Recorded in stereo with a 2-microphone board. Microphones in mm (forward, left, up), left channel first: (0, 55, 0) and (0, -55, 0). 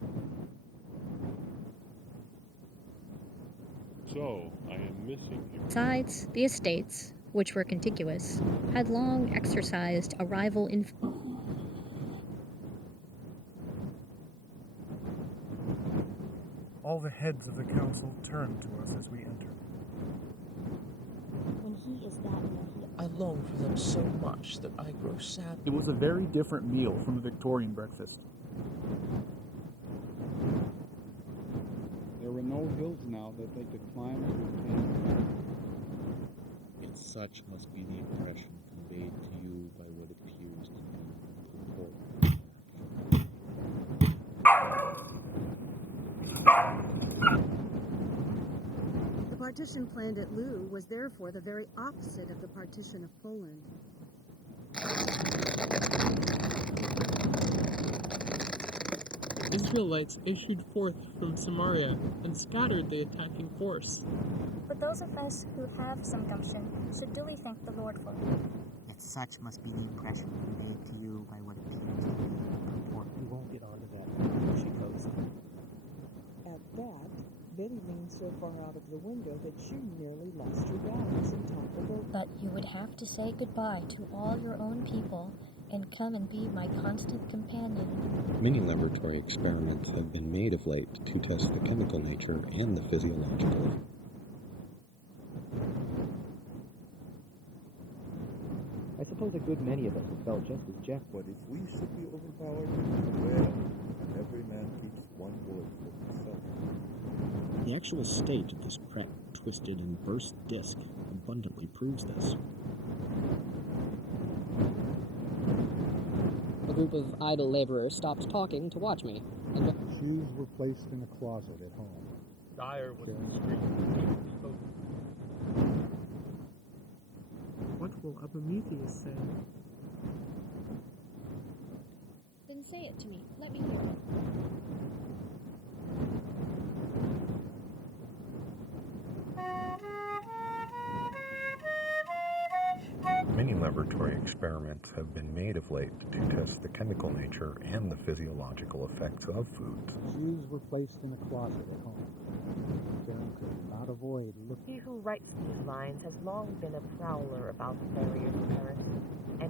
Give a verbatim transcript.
So, I am missing you. Besides, the estates, which were contiguous, had long exercised a rival influence. All the heads of the council turned to us as we entered. When he is that near, he... I long for them so much that I grow sad. It was a very different meal from the Victorian breakfast. There were no hills now that they could climb to obtain. And such must be the impression conveyed to you by what appears to be the port. The partition planned at Loo was therefore the very opposite of the partition of Poland. Israelites issued forth from Samaria and scattered the attacking force. But those of us who have some gumption should duly thank the Lord for it. Yet such must be the impression conveyed to you by what appears to be the purport. We won't get onto that, she goes. At that, Betty leaned so far out of the window that she nearly lost her balance and toppled over. But you would have to say goodbye to all your own people and come and be my constant companion. Many laboratory experiments have been made of late to test the chemical nature and the physiological. I suppose a good many of us have felt just as Jeff would. If we should be overpowered, well, every man keeps one bullet for himself. The actual state of this cracked, twisted, and burst disc abundantly proves this. A group of idle laborers stopped talking to watch me. And the shoes were placed in a closet at home. Dyer was in the street. What will Epimetheus say? Then say it to me. Let me hear it. Many laboratory experiments have been made of late to test the chemical nature and the physiological effects of foods. Shoes were placed in a closet at home. Sam could not avoid looking. He who writes these lines has long been a prowler about the barriers of Paris, and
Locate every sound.
4.1 s a man speaking: 10° right (ahead or behind)
5.7 s a woman speaking: 5° left (ahead or behind)
11.0 s a toilet flushing: 55° right (ahead or behind)
16.8 s a man speaking: 20° left (ahead or behind)
21.6 s a woman speaking: 75° left (ahead or behind)
23.0 s a man speaking: 5° right (ahead or behind)
25.7 s a man speaking: 20° right (ahead or behind)
32.2 s a man speaking: 10° left (ahead or behind)
36.8 s a man speaking: 75° right (ahead or behind)
42.2 s a thud: 80° right
44.5 s a dog barking: 15° left (ahead or behind)
49.3 s a woman speaking: 35° left (ahead or behind)
54.7 s tearing paper: 10° left (ahead or behind)
59.4 s a woman speaking: 65° left (ahead or behind)
64.7 s a woman speaking: 30° left (ahead or behind)
68.9 s a man speaking: 30° left (ahead or behind)
73.2 s a man speaking: 80° right
76.5 s a woman speaking: 80° left
82.1 s a woman speaking: 50° left (ahead or behind)
88.4 s a man speaking: 65° left (ahead or behind)
99.0 s a man speaking: 15° right (ahead or behind)
101.1 s a man speaking: 25° left (ahead or behind)
107.7 s a man speaking: 65° right (ahead or behind)
116.7 s a man speaking: 65° left (ahead or behind)
119.8 s a man speaking: 40° right (ahead or behind)
122.6 s a man speaking: 15° left (ahead or behind)
127.8 s a woman speaking: 25° left (ahead or behind)
132.5 s a woman speaking: 50° left (ahead or behind)
139.4 s a flute: centre (ahead or behind)
143.3 s a man speaking: 20° right (ahead or behind)
150.0 s a man speaking: 65° left (ahead or behind)
154.7 s a woman speaking: 15° left (ahead or behind)